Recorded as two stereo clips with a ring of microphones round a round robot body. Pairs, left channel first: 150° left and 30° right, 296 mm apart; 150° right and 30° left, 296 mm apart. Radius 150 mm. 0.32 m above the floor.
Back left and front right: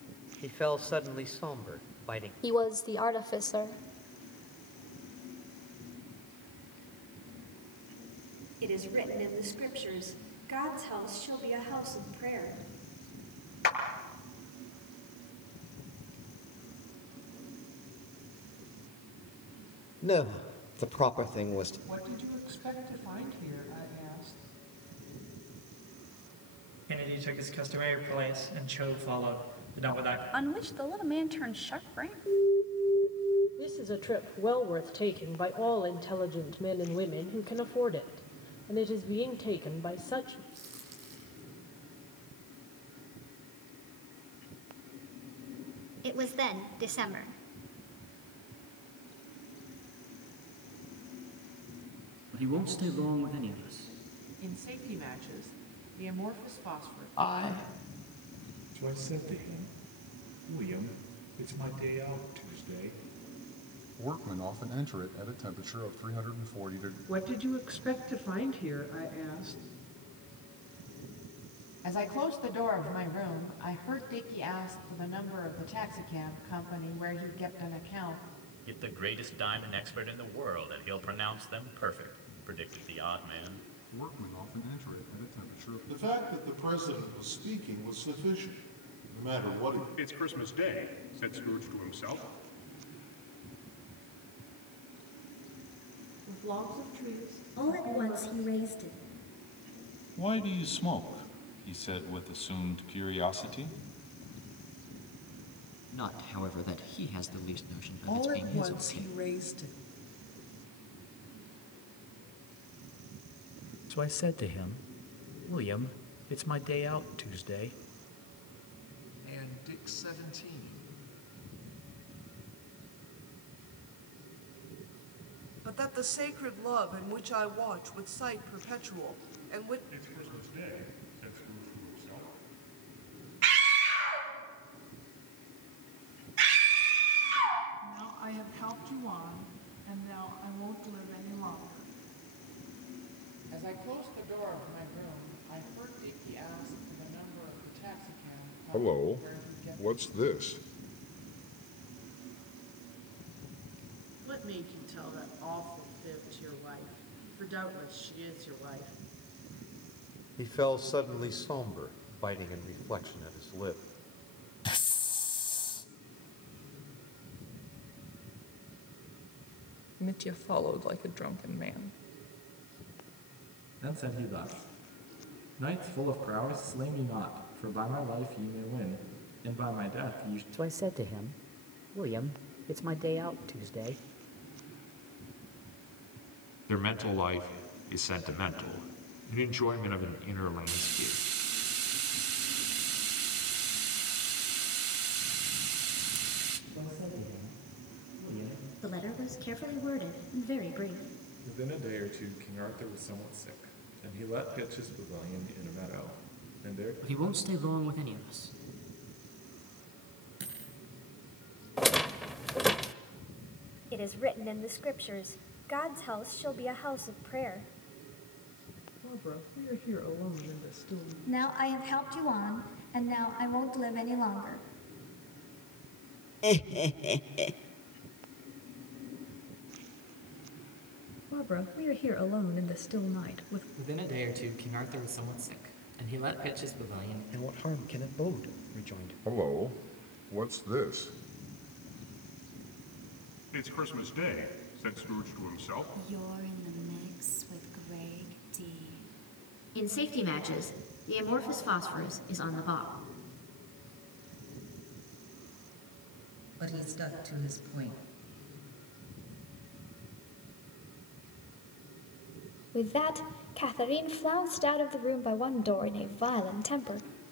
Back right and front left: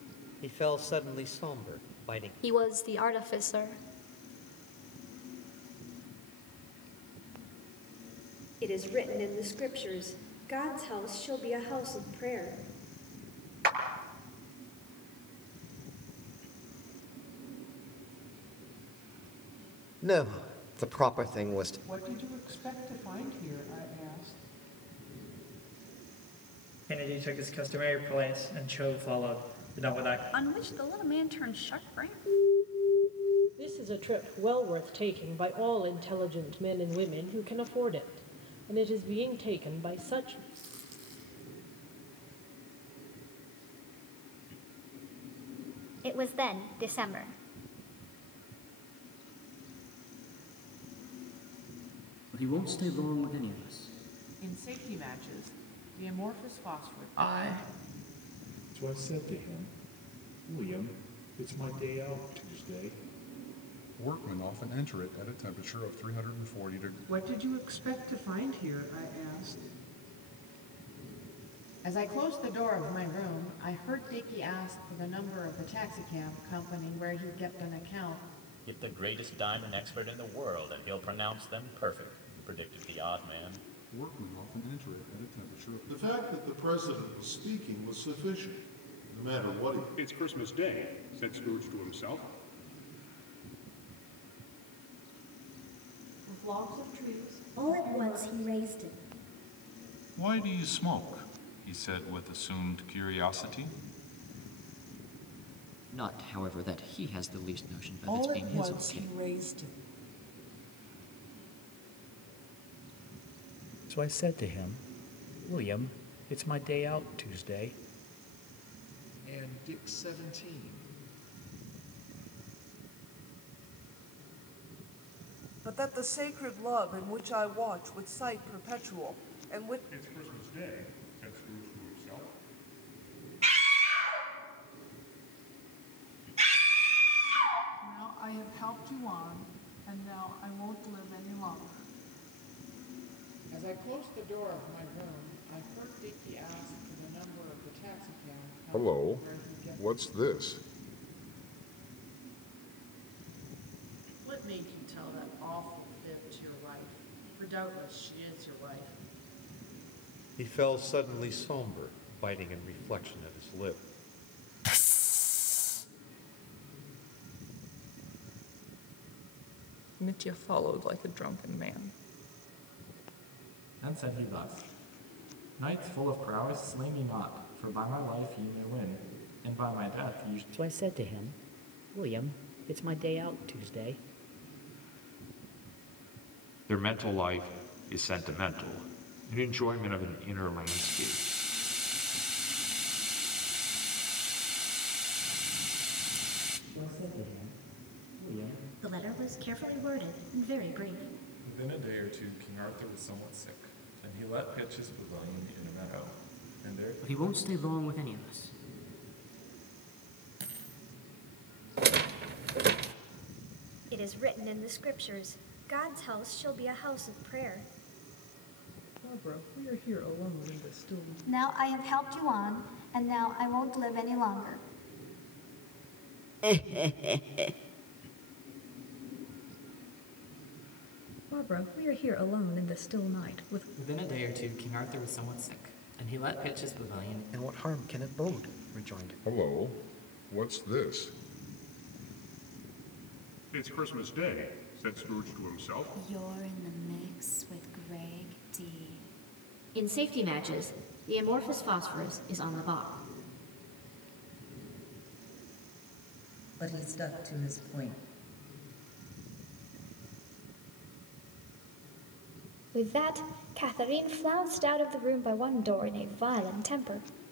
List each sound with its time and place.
0.4 s a man speaking: 130° right, 1.3 m
2.4 s a woman speaking: 140° right, 1.1 m
8.6 s a woman speaking: 60° right, 5.5 m
13.6 s a clap: 90° left, 5.5 m
20.0 s a man speaking: 120° left, 1.3 m
21.9 s a woman speaking: 55° right, 9.5 m
26.9 s a man speaking: 55° right, 5 m
30.3 s a woman speaking: 120° right, 1.9 m
32.3 s an alarm: 145° right, 1.8 m
33.6 s a woman speaking: 85° left, 1.2 m
40.5 s a crack: 10° left, 9 m
46.0 s a woman speaking: 50° right, 1.3 m
52.3 s a man speaking: 75° right, 3.5 m
54.4 s a woman speaking: 55° right, 2 m
57.2 s a woman speaking: 80° left, 3 m
58.8 s a man speaking: 45° right, 6 m
64.0 s a man speaking: 100° right, 2 m
67.1 s a woman speaking: 55° left, 5.5 m
71.8 s a woman speaking: 160° left, 2.5 m
78.7 s a man speaking: 40° right, 2.0 m
83.9 s a man speaking: 145° left, 3 m
85.9 s a man speaking: 15° right, 7 m
90.0 s a man speaking: 140° left, 4.5 m
96.3 s a woman speaking: 20° left, 9 m
97.6 s a woman speaking: 95° left, 4.5 m
100.2 s a man speaking: 140° right, 2 m
105.9 s a man speaking: 120° left, 3 m
108.1 s a woman speaking: 100° left, 2 m
113.9 s a man speaking: 160° left, 1.2 m
119.2 s a man speaking: 140° left, 3.5 m
125.7 s a woman speaking: 50° right, 1.6 m
129.9 s a man speaking: 60° right, 8 m
133.4 s a scream: 40° right, 7 m
137.8 s a woman speaking: 75° right, 3.5 m
143.5 s a woman speaking: 35° right, 6 m
148.7 s a man speaking: 155° left, 0.9 m
154.2 s a woman speaking: 15° left, 4.5 m
160.4 s a man speaking: 150° right, 1.3 m
164.7 s a hiss: 135° right, 0.6 m
170.0 s a woman speaking: 175° right, 1.0 m
173.8 s a man speaking: 25° left, 3 m
180.5 s a man speaking: 35° left, 0.9 m
186.7 s a man speaking: 125° left, 3 m
190.7 s frying: 60° right, 1.7 m
196.7 s a man speaking: 20° right, 9.5 m
198.8 s a woman speaking: 70° left, 5 m
201.4 s a man speaking: 30° left, 4.5 m
207.0 s a man speaking: 65° right, 3 m
210.4 s a dropped coin: 25° left, 7 m
211.8 s a rattle: 60° left, 0.8 m
213.9 s a woman speaking: 70° left, 1.3 m
219.0 s a woman speaking: 175° left, 1.6 m
221.3 s a woman speaking: 150° right, 3 m
226.4 s laughter: 110° left, 1.0 m
231.3 s a woman speaking: straight behind, 1.3 m
233.8 s a man speaking: 85° right, 3.5 m
237.3 s a man speaking: 120° left, 1.3 m
239.2 s a man speaking: 105° right, 1.4 m
243.5 s a man speaking: 170° left, 3.5 m
245.9 s a woman speaking: 60° right, 2.5 m
249.8 s a woman speaking: 100° left, 5 m
256.6 s a woman speaking: 70° right, 5.5 m
262.7 s a woman speaking: 90° left, 1.5 m